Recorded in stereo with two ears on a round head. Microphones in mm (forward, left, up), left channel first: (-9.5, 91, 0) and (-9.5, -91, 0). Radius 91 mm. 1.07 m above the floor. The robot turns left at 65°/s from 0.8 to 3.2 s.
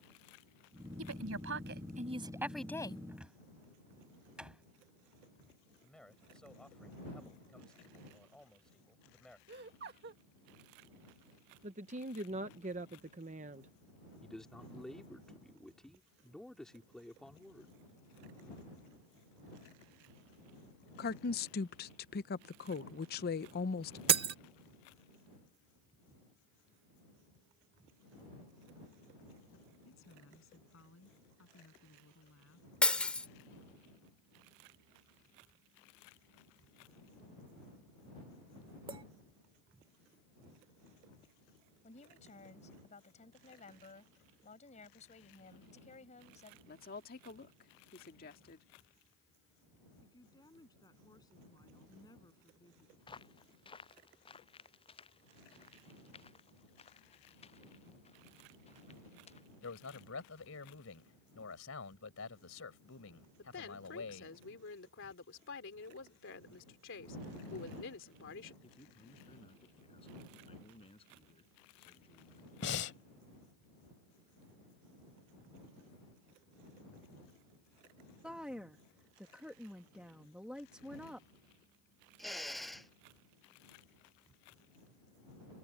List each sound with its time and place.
1.0 s a woman speaking: 75° right; by 3.0 s 155° left
3.1 s a cupboard door: 10° right (ahead or behind); by 4.6 s 5° right (ahead or behind)
5.8 s a man speaking: 5° left (ahead or behind)
9.5 s laughter: 55° right (ahead or behind)
11.6 s a woman speaking: 35° right (ahead or behind)
14.2 s a man speaking: 5° left (ahead or behind)
21.0 s a woman speaking: 50° left (ahead or behind)
24.1 s breaking glass: 55° right (ahead or behind)
29.9 s a woman speaking: 75° left (ahead or behind)
32.8 s breaking glass: 5° left (ahead or behind)
38.9 s a clink: 25° right (ahead or behind)
41.8 s a woman speaking: 35° left (ahead or behind)
46.7 s a woman speaking: 45° left (ahead or behind)
50.0 s a woman speaking: 20° left (ahead or behind)
53.0 s footsteps: 25° left (ahead or behind); by 59.5 s 35° left (ahead or behind)
59.6 s a man speaking: 80° left
63.4 s a woman speaking: 70° left (ahead or behind)
68.6 s a man speaking: 30° left (ahead or behind)
72.6 s breathing: 55° left (ahead or behind)
78.2 s a woman speaking: 5° right (ahead or behind)
82.2 s a drill: centre (ahead or behind)